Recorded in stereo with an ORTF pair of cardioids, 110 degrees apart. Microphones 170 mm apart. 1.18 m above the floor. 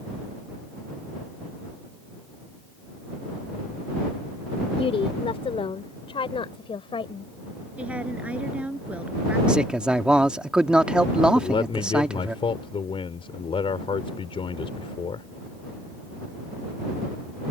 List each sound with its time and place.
4.8 s a woman speaking: 35° left; by 7.3 s 30° left
7.8 s a woman speaking: 5° right
9.5 s a man speaking: 5° right
11.3 s a man speaking: 30° left